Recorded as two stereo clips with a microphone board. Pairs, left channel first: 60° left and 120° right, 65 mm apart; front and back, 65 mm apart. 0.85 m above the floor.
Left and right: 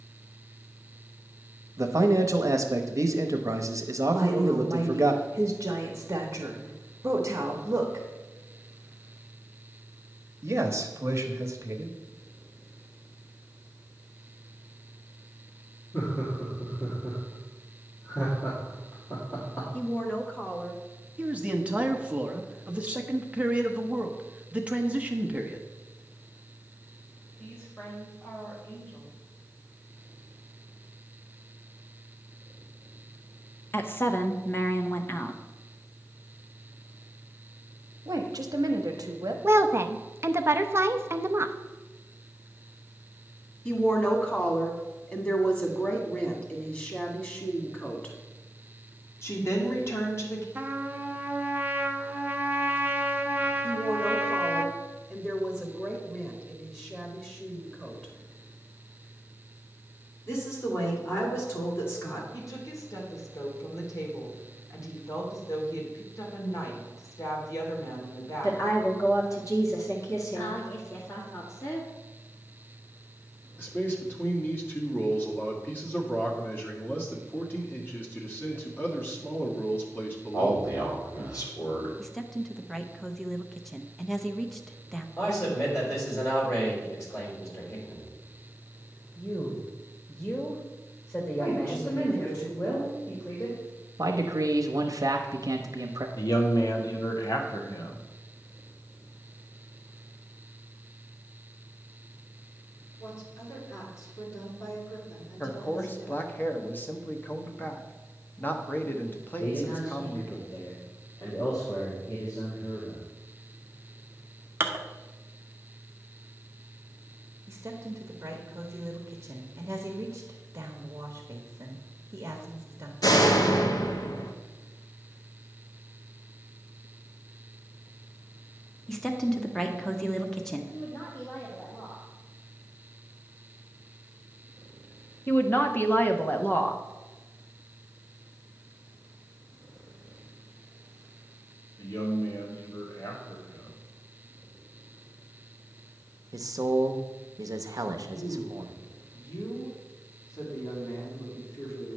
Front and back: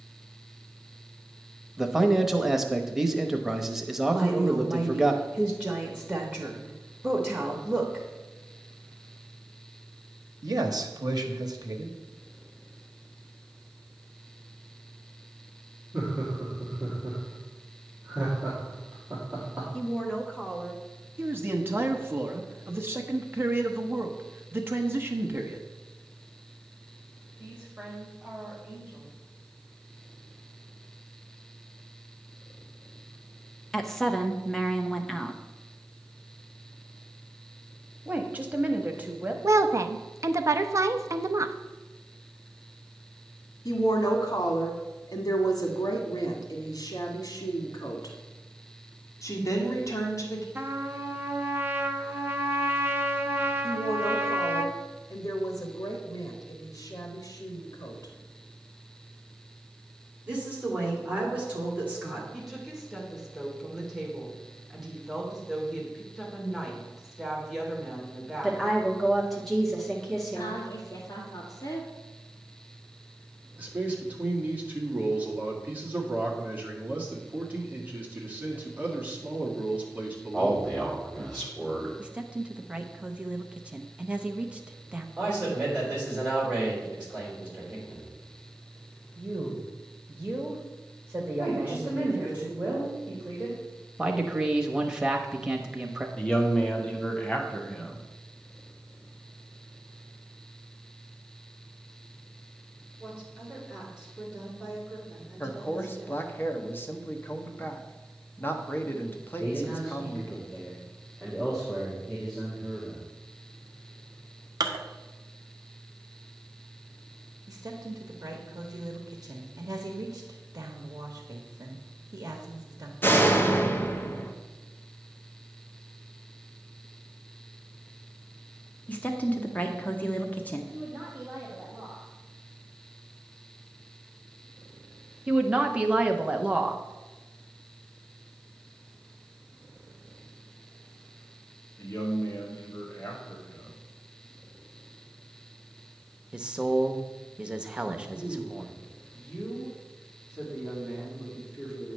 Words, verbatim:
The financial aspect of these enterprises is often mighty, overlooked and forgotten. His giant stature. Boat Tao, look. Yes, Felicia hesitated. He wore no collar. Here is the entire flora of the second period of the world, the transition period. These friends are our angels. At seven, Marion went out. Wait, just a minute or two, Will. Well then, and the butterflies and the moth. He wore no collar, and there was a great rent in his shabby shooting coat. She then returned to the... He wore no collar, and there was a great rent in his shabby shooting coat. This is the way I was told that Scott... He took his stethoscope from the table, and he felt as though he had picked up a knife to stab the other man in the back. But I will go up to Jesus and kiss him. Ah, yes, yes, I thought so. The space between these two rolls allowed pieces of rock measuring less than fourteen inches to descend to other smaller rolls placed below. All the alchemists were... He stepped into the bright, cozy little kitchen, and as he reached down... I submit that this is an outrage, exclaimed Mister Hickman. You... You? Said the young man. Just a minute or two, Will, he pleaded. By degrees, one fact began to be impressed. The young man entered after him. What other acts were done by a griffin? Her coarse black hair was simply combed back, not braided into plaits as commonly done there, and elsewhere it is unheard of. He stepped into the bright, cozy little kitchen, and as he reached down the wash basin, he asked Missus Duncan. He stepped into the bright, cozy little kitchen. He would not be liable at law. He would not be liable at law. The young man entered after him. His soul is as hellish as his form. You? Said the young man, looking fearfully.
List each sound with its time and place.
1.8 s a man speaking: 95° right, 0.8 m
4.1 s a woman speaking: 120° right, 1.0 m
10.4 s a man speaking: 165° right, 1.0 m
15.9 s laughter: 110° left, 2.0 m
19.7 s a woman speaking: 55° left, 0.9 m
21.2 s a man speaking: 175° right, 0.9 m
27.4 s a woman speaking: 115° left, 3.5 m
33.7 s a woman speaking: 85° left, 0.7 m
38.0 s a woman speaking: 115° right, 1.0 m
39.4 s a woman speaking: 160° right, 0.5 m
43.6 s a woman speaking: 5° right, 1.6 m
49.2 s a woman speaking: 25° left, 1.6 m
50.5 s a trumpet: 160° right, 0.7 m
53.6 s a woman speaking: 10° right, 1.1 m
60.3 s a woman speaking: 110° left, 2.5 m
62.3 s a woman speaking: 90° left, 2 m
68.4 s a woman speaking: 85° left, 1.8 m
70.3 s a woman speaking: 30° left, 1.5 m
73.6 s a man speaking: 115° left, 1.8 m
80.3 s a man speaking: 85° left, 3 m
82.0 s a woman speaking: 140° left, 0.6 m
85.2 s a man speaking: 105° left, 4 m
89.2 s a man speaking: 120° left, 2.5 m
91.3 s a woman speaking: 115° left, 2.5 m
94.0 s a man speaking: 105° right, 0.8 m
96.2 s a man speaking: 75° left, 1.2 m
103.0 s a woman speaking: 105° left, 3 m
105.4 s a man speaking: 30° left, 0.9 m
109.4 s a man speaking: 90° left, 1.7 m
114.6 s dishes clattering: straight behind, 0.8 m
117.5 s a woman speaking: 165° right, 1.1 m
123.0 s a door slam: 55° left, 0.7 m
128.9 s a woman speaking: 10° right, 0.8 m
130.7 s a woman speaking: 115° left, 1.6 m
135.3 s a woman speaking: 110° left, 0.7 m
141.8 s a man speaking: 45° left, 1.9 m
146.3 s a man speaking: 105° right, 0.7 m
148.1 s a man speaking: 90° left, 2.5 m